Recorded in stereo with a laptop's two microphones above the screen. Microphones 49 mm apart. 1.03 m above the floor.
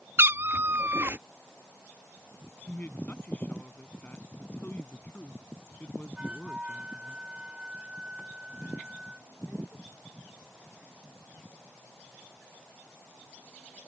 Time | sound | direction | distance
0.2 | a cat meowing | 55° right (ahead or behind) | ?
2.7 | a woman speaking | 35° left (ahead or behind) | ?
6.2 | a flute | 25° right (ahead or behind) | ?